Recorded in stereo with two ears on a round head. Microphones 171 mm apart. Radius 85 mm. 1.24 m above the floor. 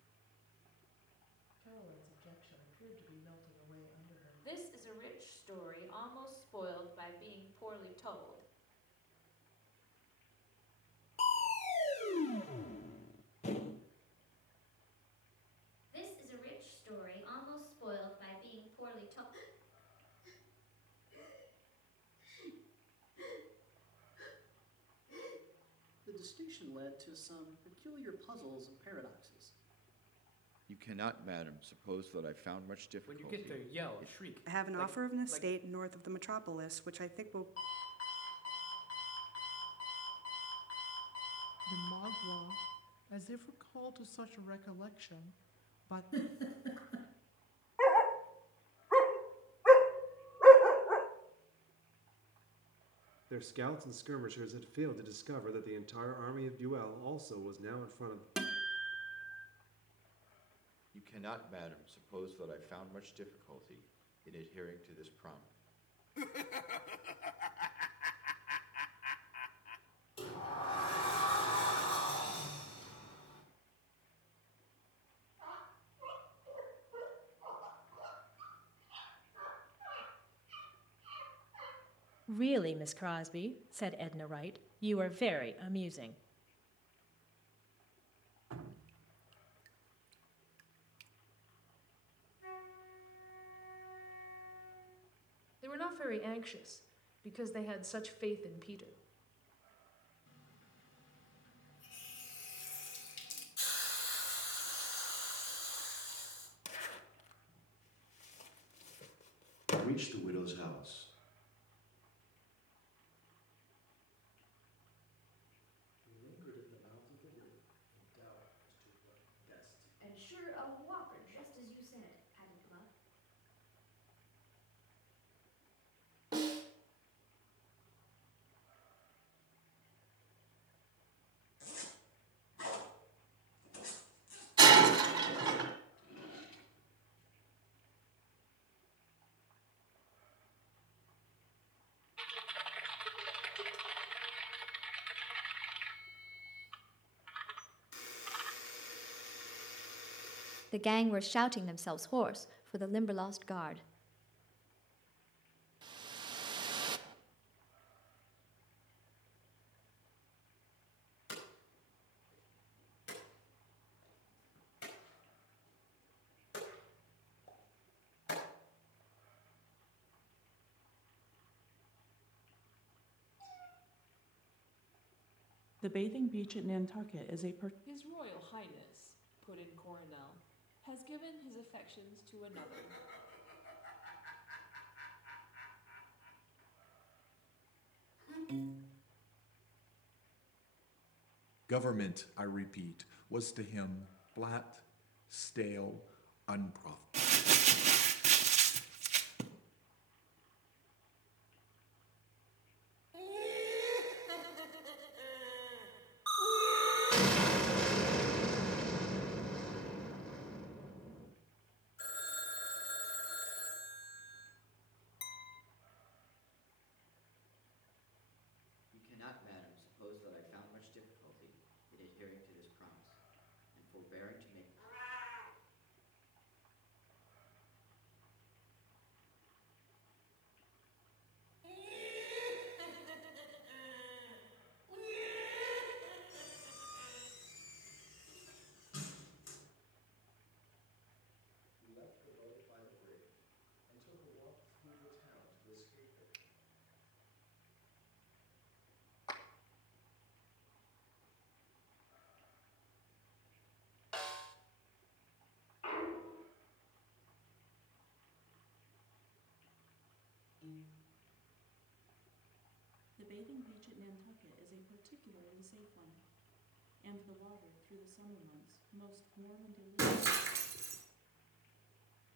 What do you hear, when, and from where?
1.6 s a woman speaking: 85° left, 8 m
4.4 s a woman speaking: 20° left (ahead or behind), 3 m
11.2 s crushing: 35° left (ahead or behind), 0.7 m
15.9 s a woman speaking: 60° left (ahead or behind), 6 m
19.3 s a gasp: 70° left (ahead or behind), 6.5 m
26.1 s a man speaking: 20° right (ahead or behind), 1.9 m
30.7 s a man speaking: 50° right (ahead or behind), 0.5 m
33.1 s a man speaking: 10° left (ahead or behind), 1.7 m
34.5 s a woman speaking: 60° right (ahead or behind), 0.7 m
37.6 s an alarm clock: 80° left, 5.5 m
41.7 s a woman speaking: 70° left (ahead or behind), 0.8 m
46.1 s a giggle: 20° left (ahead or behind), 3.5 m
47.8 s a dog barking: 5° left (ahead or behind), 0.9 m
53.3 s a man speaking: 60° right (ahead or behind), 0.8 m
58.4 s a guitar: 5° right (ahead or behind), 1.3 m
60.9 s a man speaking: centre (ahead or behind), 1.3 m
66.2 s laughter: 40° left (ahead or behind), 0.7 m
70.2 s a sliding door: 30° left (ahead or behind), 4 m
75.4 s a squeak: 30° right (ahead or behind), 6 m
82.3 s a woman speaking: centre (ahead or behind), 0.7 m
88.5 s dripping: 85° right, 0.6 m
92.4 s a flute: 60° left (ahead or behind), 6 m
95.6 s a woman speaking: centre (ahead or behind), 1.6 m
100.3 s a running tap: 70° left (ahead or behind), 2.5 m
103.6 s a hiss: 55° left (ahead or behind), 6.5 m
106.7 s a zipper: 40° left (ahead or behind), 1.1 m
109.7 s a man speaking: 80° left, 3.5 m
116.0 s a man speaking: 55° left (ahead or behind), 3.5 m
120.0 s a woman speaking: 80° left, 5 m
126.3 s a snare drum: 20° right (ahead or behind), 3 m
131.6 s a zipper: 75° left (ahead or behind), 5.5 m
134.6 s breaking glass: 25° right (ahead or behind), 2 m
136.0 s a drawer: 80° left, 8 m
142.2 s typing on a keyboard: 5° right (ahead or behind), 0.8 m
147.9 s a buzzer: 65° left (ahead or behind), 3 m
150.7 s a woman speaking: centre (ahead or behind), 0.6 m
155.8 s a whoosh: 25° right (ahead or behind), 0.6 m
161.3 s hammering: 60° left (ahead or behind), 5 m
167.5 s a pop: 40° left (ahead or behind), 3.5 m
173.4 s a cat meowing: 15° left (ahead or behind), 6 m
175.8 s a woman speaking: 5° left (ahead or behind), 0.9 m
177.9 s a woman speaking: 30° left (ahead or behind), 1.9 m
182.5 s laughter: 65° left (ahead or behind), 5.5 m
188.5 s a piano: 30° right (ahead or behind), 0.6 m
191.7 s a man speaking: 60° left (ahead or behind), 0.8 m
197.1 s crumpling: 35° right (ahead or behind), 0.9 m
203.1 s laughter: 20° right (ahead or behind), 0.9 m
206.3 s an explosion: 5° left (ahead or behind), 2.5 m
212.0 s a phone ringing: 60° left (ahead or behind), 4 m
215.2 s a clink: 55° left (ahead or behind), 0.9 m
218.9 s a man speaking: 75° left (ahead or behind), 3.5 m
224.8 s a cat meowing: 70° left (ahead or behind), 6 m
231.6 s laughter: 35° right (ahead or behind), 3 m
236.3 s a squeak: 75° left (ahead or behind), 2.5 m
241.8 s a man speaking: 65° left (ahead or behind), 6.5 m
246.3 s a finger snap: 25° right (ahead or behind), 0.7 m
249.3 s a clap: 20° left (ahead or behind), 1.3 m
254.1 s a snare drum: 5° left (ahead or behind), 1.7 m
255.8 s a clunk: 35° left (ahead or behind), 3 m
260.6 s a piano: 25° left (ahead or behind), 3.5 m
263.2 s a woman speaking: 40° right (ahead or behind), 2.5 m
270.0 s breaking glass: 15° right (ahead or behind), 3 m